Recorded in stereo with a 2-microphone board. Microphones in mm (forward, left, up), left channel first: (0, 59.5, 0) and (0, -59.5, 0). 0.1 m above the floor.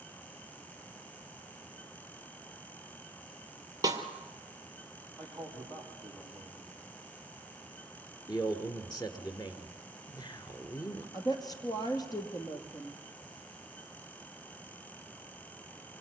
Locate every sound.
3.8 s a snare drum: 30° right (ahead or behind), 1.9 m
5.2 s a man speaking: 5° left (ahead or behind), 5.5 m
8.3 s a man speaking: 30° left (ahead or behind), 1.8 m
11.1 s a woman speaking: 30° left (ahead or behind), 2.5 m